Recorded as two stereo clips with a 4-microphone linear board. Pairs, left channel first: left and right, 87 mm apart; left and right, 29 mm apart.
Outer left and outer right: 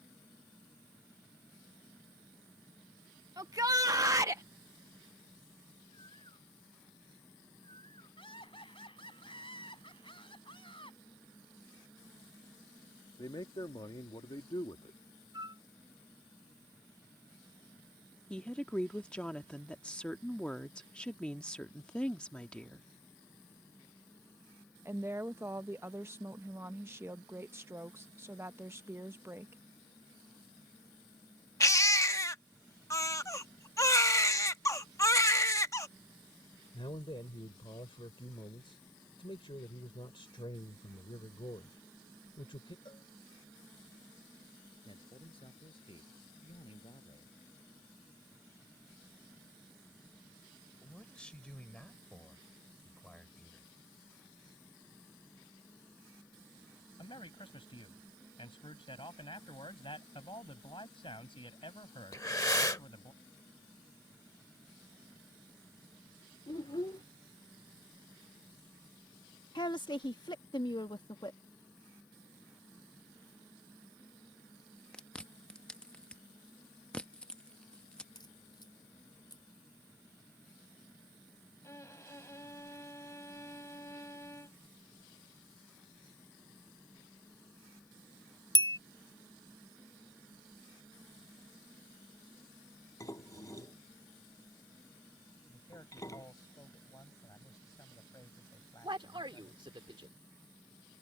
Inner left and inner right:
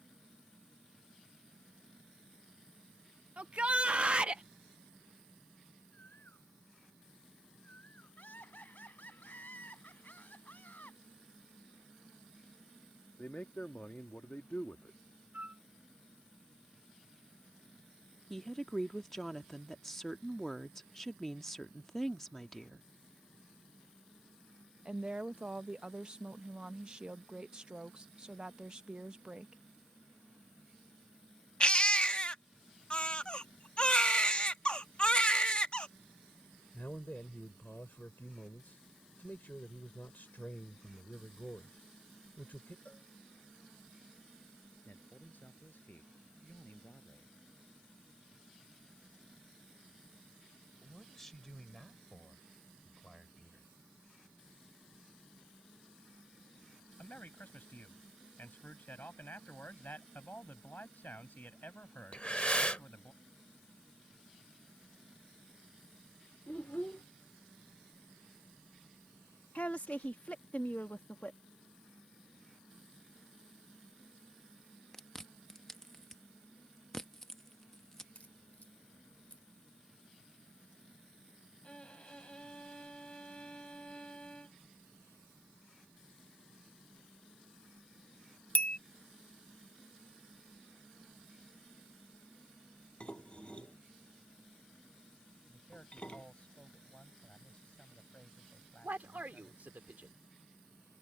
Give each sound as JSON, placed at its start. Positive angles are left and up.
{"t": 3.4, "sound": "a shout", "side_deg": -45}
{"t": 5.9, "sound": "a bird", "side_deg": 80}
{"t": 8.2, "sound": "laughter", "side_deg": 80}
{"t": 13.2, "sound": "a man speaking", "side_deg": 70}
{"t": 15.3, "sound": "a flute", "side_deg": -55}
{"t": 18.3, "sound": "a woman speaking", "side_deg": 10}
{"t": 24.9, "sound": "a woman speaking", "side_deg": -30}
{"t": 31.6, "sound": "a baby crying", "side_deg": 35}
{"t": 36.7, "sound": "a man speaking", "side_deg": 75}
{"t": 42.9, "sound": "a cowbell", "side_deg": 65}
{"t": 44.9, "sound": "a man speaking", "side_deg": 85}
{"t": 50.8, "sound": "a man speaking", "side_deg": 10}
{"t": 57.0, "sound": "a man speaking", "side_deg": 75}
{"t": 62.1, "sound": "breathing", "side_deg": 40}
{"t": 66.5, "sound": "a child speaking", "side_deg": 75}
{"t": 69.5, "sound": "a woman speaking", "side_deg": 60}
{"t": 74.9, "sound": "chewing", "side_deg": 10}
{"t": 78.2, "sound": "a crack", "side_deg": 60}
{"t": 81.6, "sound": "a violin", "side_deg": 35}
{"t": 88.5, "sound": "a bell", "side_deg": 50}
{"t": 93.0, "sound": "dishes clattering", "side_deg": 40}
{"t": 95.5, "sound": "a man speaking", "side_deg": 40}
{"t": 98.8, "sound": "a man speaking", "side_deg": -70}